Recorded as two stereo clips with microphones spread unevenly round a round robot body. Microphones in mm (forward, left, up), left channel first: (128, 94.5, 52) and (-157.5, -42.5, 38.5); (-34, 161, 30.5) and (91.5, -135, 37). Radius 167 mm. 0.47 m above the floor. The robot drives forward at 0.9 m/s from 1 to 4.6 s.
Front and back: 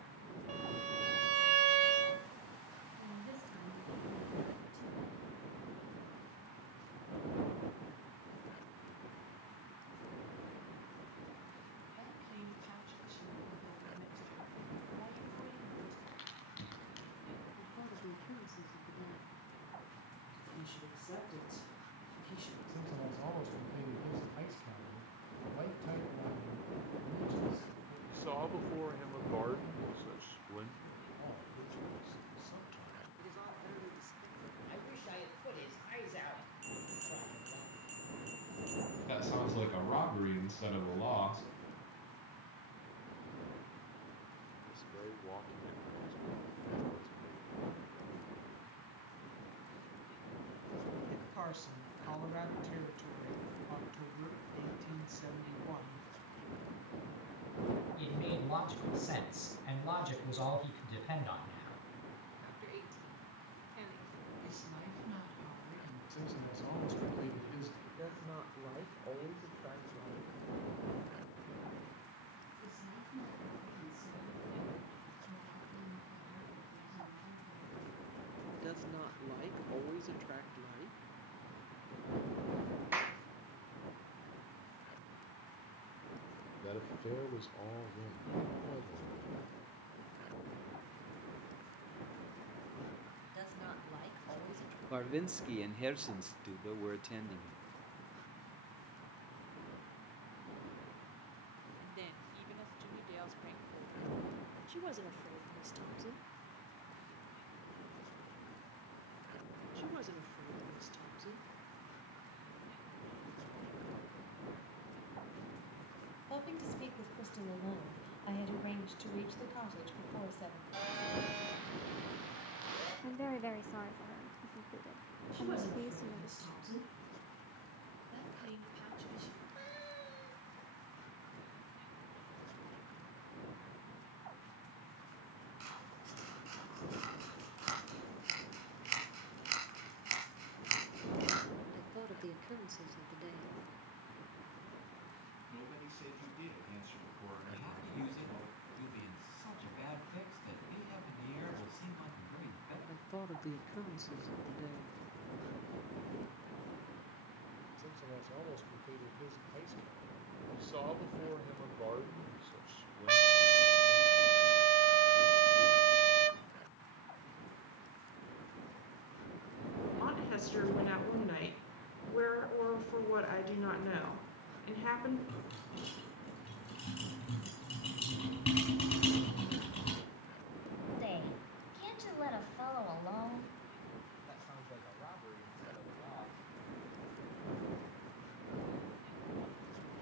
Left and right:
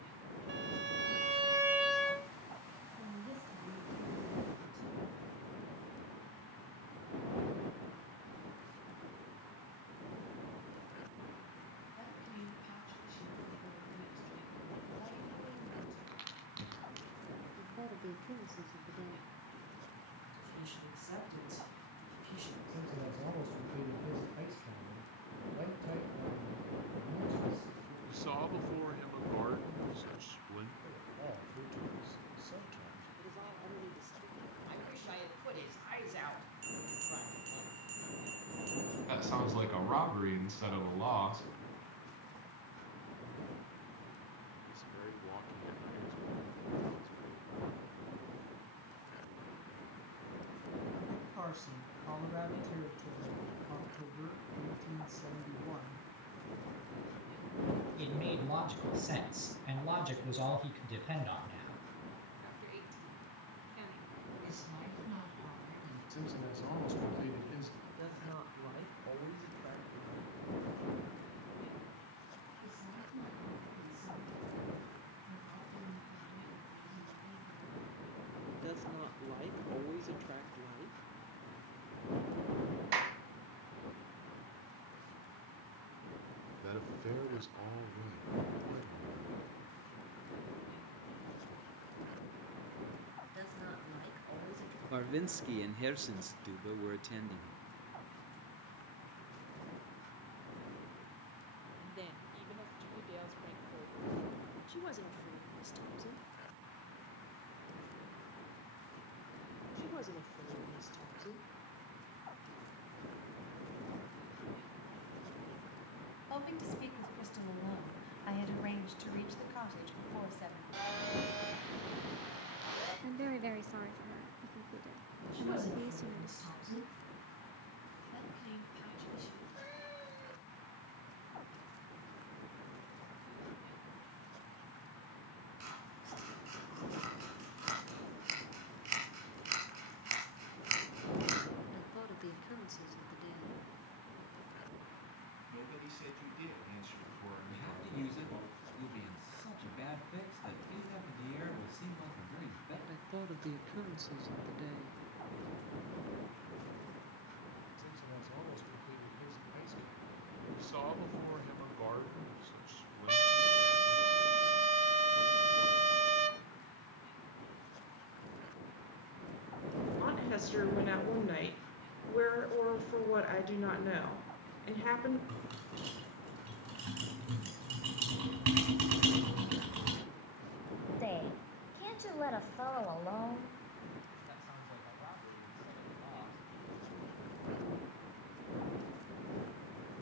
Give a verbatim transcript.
Part of the appearances of the day. If he should accept it, if he should... Since it has almost repeated his ice climbing, white tight wine, breeches... He saw before him a garden of such splendor, all fruitless, sometimes. It is all utterly despicable. I wish I had put his eyes out. That sounds like a robbery instead of a loss. This very walking reminds me of Kit Carson, Colorado Territory, October eighteen seventy-one. It made logical sense, and logic was all he could depend on now. Chapter eighteen. Canning. Is life not hard? Simpson has almost completed his... Does not life always attract life? Is life not hard and simple? Without being applied or reasoned upon correctly? Does not like always attract life? That affair was all right, quite all right. Does not like always attract... Barvinsky and Herzenstube were attending him. And then, even as Jimmie Dale sprang forward... She wasn't afraid, Miss Thompson. She wasn't afraid, Miss Thompson. Hoping to speak with Crystal alone, I had arranged to reach the cottage before seven. I'm very, very sorry for her, he concluded. She wasn't afraid, Miss Thompson. That clean patch of sheep. I thought of the occurrences of the day. Nobody said you did, answered the coroner. You have to use it, or you'll be in such a bad fix that getting up in the air will seem like the very best. I thought of the occurrences of the day. Simpson has almost completed his ice climbing. He saw before him a garden of such splendor. Aunt Hester went out one night, where or for what I do not know, and happened... Say, can't you let a fellow alone? That sounds like a robbery instead of a loss.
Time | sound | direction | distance
0.5 | a violin | 100° right | 0.6 m
3.0 | a woman speaking | 140° right | 7.5 m
12.0 | a woman speaking | 170° right | 4.5 m
16.1 | a crack | 25° right | 3 m
17.6 | a woman speaking | 10° right | 1.5 m
20.3 | a woman speaking | 50° right | 6.5 m
22.7 | a man speaking | 130° right | 2.5 m
28.1 | a man speaking | 75° right | 1.2 m
30.8 | a man speaking | 10° right | 2.5 m
33.2 | a man speaking | 130° right | 1.6 m
34.7 | a man speaking | 40° right | 3 m
36.6 | a bell | 85° right | 5 m
39.1 | a man speaking | 45° right | 4.5 m
44.6 | a man speaking | 100° left | 1.2 m
51.1 | a woman speaking | 150° right | 3.5 m
58.0 | a man speaking | straight ahead | 6.5 m
62.4 | a woman speaking | 105° right | 2 m
64.4 | a woman speaking | 100° right | 5.5 m
66.1 | a man speaking | 70° left | 4.5 m
68.0 | a woman speaking | 75° right | 2.0 m
72.6 | a woman speaking | 90° right | 6 m
78.6 | a woman speaking | 120° right | 1.1 m
82.9 | a clap | 70° right | 3.5 m
86.6 | a man speaking | 45° right | 1.5 m
93.3 | a woman speaking | 125° right | 3 m
94.9 | a man speaking | 75° right | 0.8 m
101.8 | a woman speaking | 140° right | 1.2 m
104.7 | a woman speaking | 150° left | 1.3 m
109.8 | a woman speaking | 170° right | 1.8 m
116.3 | a woman speaking | 100° left | 3.5 m
120.7 | a phone buzzing | 100° right | 7.5 m
123.0 | a woman speaking | 55° right | 0.7 m
125.3 | a woman speaking | 105° right | 7 m
128.1 | a woman speaking | 165° left | 3.5 m
129.5 | a cat meowing | 150° right | 3.5 m
135.6 | scissors | 110° right | 5 m
141.7 | a woman speaking | 150° left | 1.6 m
145.5 | a man speaking | 70° right | 5.5 m
147.5 | a man speaking | 50° left | 4.5 m
152.9 | a woman speaking | 50° right | 0.9 m
157.8 | a man speaking | 140° left | 2.5 m
160.5 | a man speaking | 85° right | 2.0 m
163.1 | a trumpet | 140° right | 0.9 m
170.0 | a woman speaking | 65° left | 2 m
175.3 | a rattle | 50° right | 6.5 m
181.0 | a woman speaking | 30° left | 3 m
184.3 | a man speaking | 110° left | 3 m